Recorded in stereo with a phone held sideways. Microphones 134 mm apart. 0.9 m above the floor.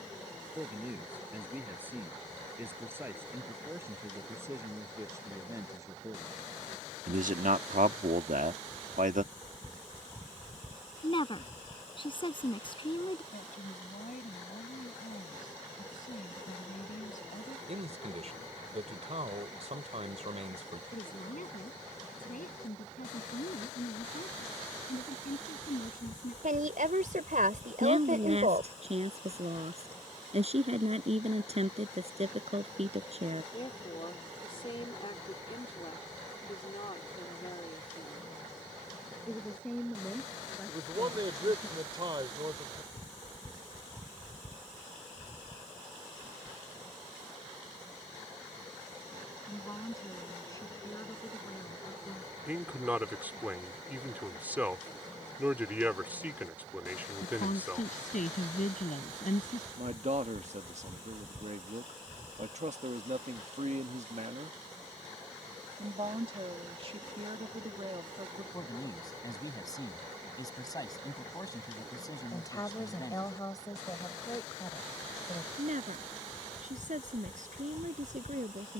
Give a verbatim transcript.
Hook news, as we have seen, is precise in proportion to the precision with which the event is reported. And is it not probable that, by the... Never. She said some extremely... In this condition, the tutao sometimes remains free. It is weirdly straight from the present unit in the and is an instant emotion. Can ye ever surpass the elephant in bulk? The last chance was lost, and she had not even attempted this difficult feat of charity. Therefore, the same active intellect is not a very thing. It was the same moment. It was the one they had driven from the ties north of... Cain could not have explained, even to himself, nor did he ever seek an explanation within himself. A constant state of vigilance and... My daughter, said the senator with a grave look, I trust there is nothing free in his manner. Involuntarily, she peered over the rail for report news, as we have seen, is precise in proportion to the precision of taverns and alehouses that have great credit. Never. She said some extremely disagreeable things.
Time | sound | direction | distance
0.6 | a man speaking | 10° right (ahead or behind) | ?
7.1 | a man speaking | 75° right (ahead or behind) | ?
11.0 | a woman speaking | 40° left (ahead or behind) | ?
13.3 | a woman speaking | 75° left (ahead or behind) | ?
17.7 | a man speaking | 55° right (ahead or behind) | ?
20.9 | a woman speaking | 85° left | ?
26.4 | a woman speaking | 80° right | ?
27.8 | a woman speaking | 50° right (ahead or behind) | ?
33.5 | a woman speaking | 45° left (ahead or behind) | ?
39.3 | a woman speaking | 10° left (ahead or behind) | ?
40.7 | a man speaking | 35° right (ahead or behind) | ?
49.5 | a woman speaking | 25° left (ahead or behind) | ?
52.5 | a man speaking | 10° right (ahead or behind) | ?
57.2 | a woman speaking | 75° left (ahead or behind) | ?
59.8 | a man speaking | 60° right (ahead or behind) | ?
65.8 | a woman speaking | 45° right (ahead or behind) | ?
68.5 | a man speaking | 30° left (ahead or behind) | ?
72.3 | a woman speaking | 25° left (ahead or behind) | ?
75.6 | a woman speaking | 65° right (ahead or behind) | ?